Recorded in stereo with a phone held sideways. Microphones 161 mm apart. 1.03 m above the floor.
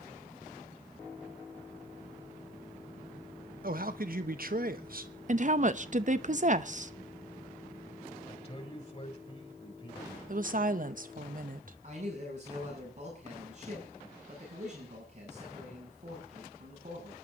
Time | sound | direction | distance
3.6 | a man speaking | 65° right (ahead or behind) | 1.4 m
5.3 | a woman speaking | 50° right (ahead or behind) | 0.8 m
8.3 | a man speaking | 40° left (ahead or behind) | 3 m
10.3 | a woman speaking | 60° right (ahead or behind) | 1.0 m
11.8 | a man speaking | 45° right (ahead or behind) | 8.5 m